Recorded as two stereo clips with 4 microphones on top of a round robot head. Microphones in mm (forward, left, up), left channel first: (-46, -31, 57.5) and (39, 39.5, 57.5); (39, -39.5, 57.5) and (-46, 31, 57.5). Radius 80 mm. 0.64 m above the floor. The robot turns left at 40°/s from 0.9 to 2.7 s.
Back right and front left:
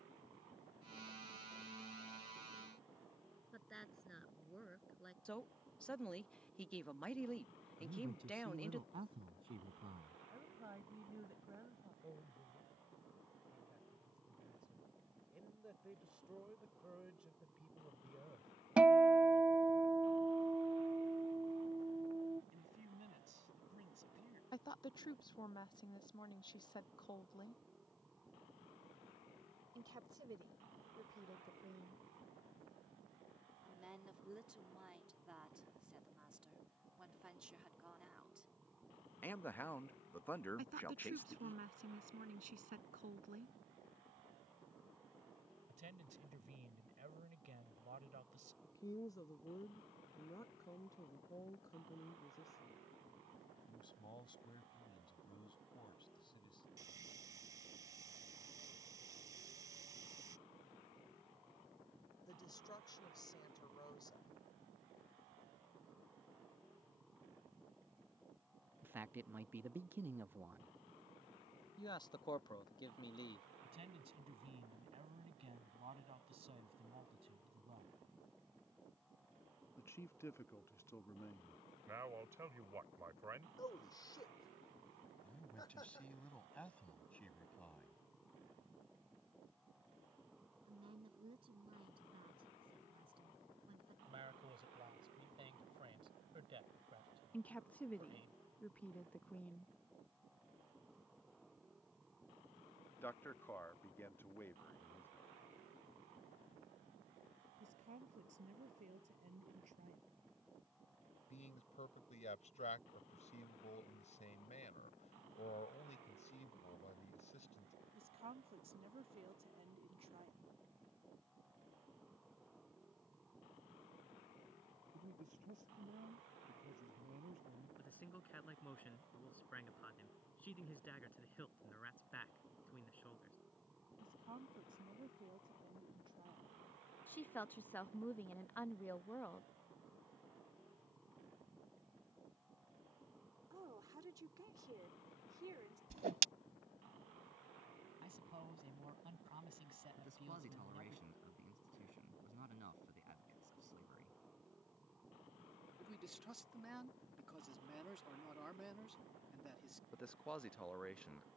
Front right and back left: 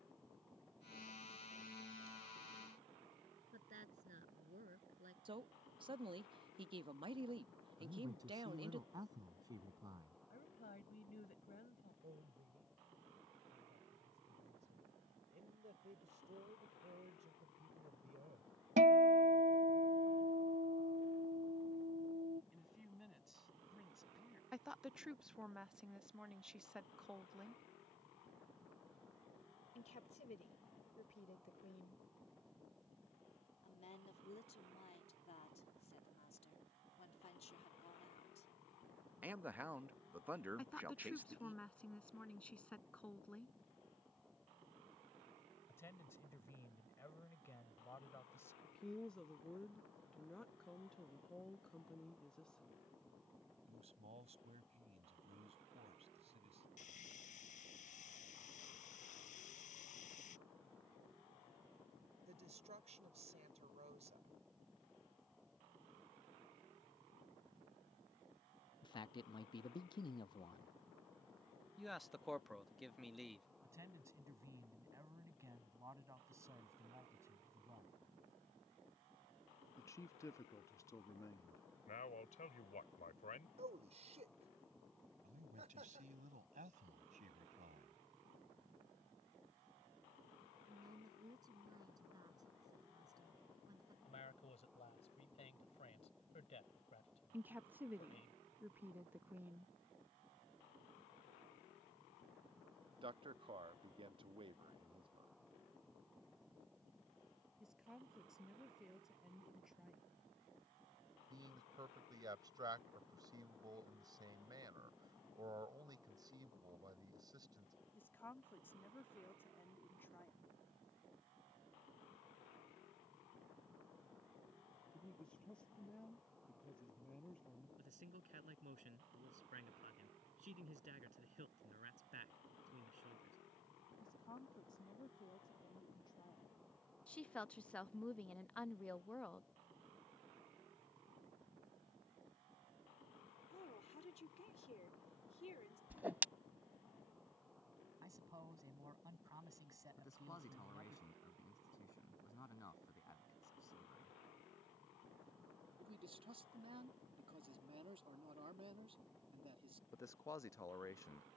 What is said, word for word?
But that's not work, like... So, suddenly, he gave a mighty leap and we came down into... Ethel, she replied. I replied we knew that Grandpa owned the and that they destroy the courage of the people of the earth. In a few minutes, the prince appeared. I thought the troops were massing this morning, she said coldly. In captivity, repeated the queen. A man of little mind, that, said the master, when Fancher had gone out. I am the hound, the thunder I shall the chase thee. I thought the troops were massing this morning, she said coldly. Attendants intervened and ever and again blotted out the peals of the wood. Do not come till the whole company is asleep. Two small square panes of rose quartz, the citizen. The destruction of Santa Rosa. In fact, it might be the beginning of one. You asked the corporal to give me leave. Attendants intervened and ever and again blotted out the sight of the multitude to the left. The chief difficulty still remained. Now I'll tell you what, my friend. Holy shit! I went to see little Ethel, she replied. A man of little mind, that, said the master. When America was at last repaying to France her debt of gratitude. In captivity, repeated the queen. Doctor Carr began to waver in his mirth. His conflicts never failed to end in triumph. Beings perfectly abstract are perceivable in the same manner, or are only conceivable by the assistance. His conflicts never failed to end in triumph. Did he distrust the man because his manners were... With a single cat-like motion, the wolf sprang upon him, sheathing his dagger to the hilt from the rat's back between the shoulders. His conflicts never failed to end in triumph. She felt herself moving in an unreal world. Oh, how did you get here? Here and... I suppose a more unpromising set but of this quasi-toleration never... of the institution was not enough for the advocates of slavery. Did we distrust the man because his manners are not our manners, and that his... But this quasi-toleration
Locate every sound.
3.5 s a woman speaking: 135° left
5.2 s a woman speaking: 140° left
7.8 s a man speaking: 80° left
10.3 s a woman speaking: 30° right
12.0 s a man speaking: 120° left
18.8 s a guitar: 120° left
22.5 s a woman speaking: 55° left
24.5 s a woman speaking: 140° right
29.8 s a woman speaking: 15° right
33.6 s a woman speaking: 40° right
39.2 s a man speaking: straight behind
40.6 s a woman speaking: 40° left
45.7 s a man speaking: 30° left
48.6 s a woman speaking: 115° right
53.7 s a man speaking: 170° left
56.8 s sawing: 25° right
62.3 s a woman speaking: 165° left
68.8 s a man speaking: 25° right
71.8 s a man speaking: 130° right
73.6 s a man speaking: 75° left
79.8 s a man speaking: 85° right
81.9 s a man speaking: 30° right
83.6 s a man speaking: 165° left
85.2 s a man speaking: 140° left
90.7 s a woman speaking: 85° left
94.0 s a man speaking: 5° right
97.3 s a woman speaking: 170° left
103.0 s a man speaking: 155° left
107.6 s a woman speaking: 55° left
111.3 s a man speaking: 165° right
118.0 s a woman speaking: 30° left
124.9 s a man speaking: 40° left
127.8 s a man speaking: 140° left
134.0 s a woman speaking: 5° left
137.1 s a woman speaking: 100° right
143.5 s a woman speaking: 20° right
145.9 s a whoosh: 65° left
148.0 s a man speaking: 80° left
150.0 s a man speaking: 25° left
155.8 s a man speaking: 125° left
159.9 s a man speaking: 65° right